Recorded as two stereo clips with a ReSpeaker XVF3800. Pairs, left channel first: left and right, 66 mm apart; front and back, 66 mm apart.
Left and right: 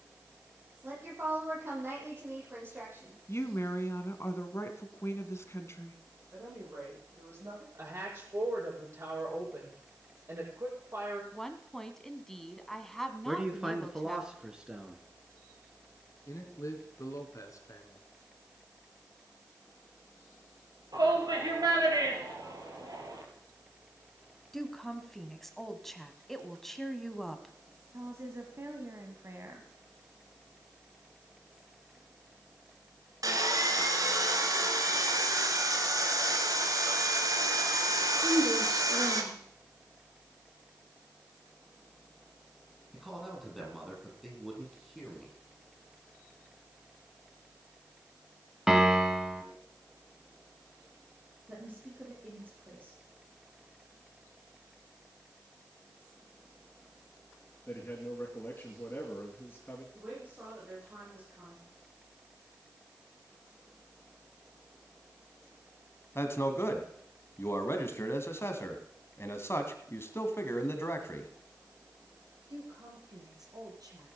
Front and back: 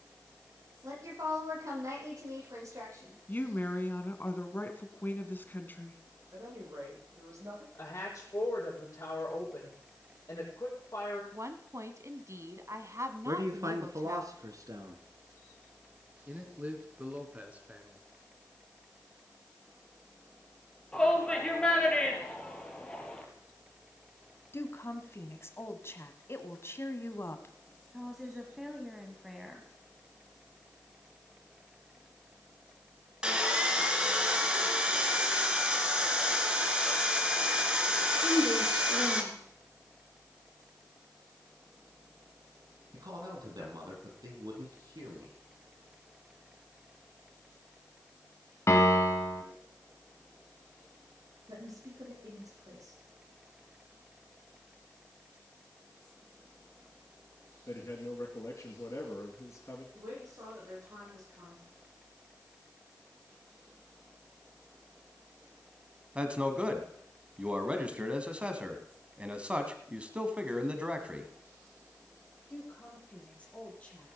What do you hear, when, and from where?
0.8 s a woman speaking: 140° right, 8.5 m
3.3 s a woman speaking: 50° left, 1.8 m
6.3 s a woman speaking: 140° right, 9.5 m
7.7 s a woman speaking: 45° right, 6.5 m
11.3 s a woman speaking: 175° left, 1.7 m
13.2 s a man speaking: 170° right, 2.5 m
16.3 s a man speaking: 115° left, 3 m
20.9 s a shout: 75° right, 5 m
24.5 s a woman speaking: 5° left, 1.7 m
27.9 s a woman speaking: 95° right, 1.8 m
33.2 s sawing: 105° right, 2.5 m
38.2 s a woman speaking: 80° right, 5.5 m
42.9 s a man speaking: straight behind, 8 m
48.7 s a piano: 10° right, 2 m
51.5 s a woman speaking: 150° right, 9 m
57.7 s a man speaking: 35° left, 3 m
60.0 s a woman speaking: 155° right, 10 m
66.2 s a man speaking: 115° left, 1.8 m
72.5 s a woman speaking: 70° right, 6 m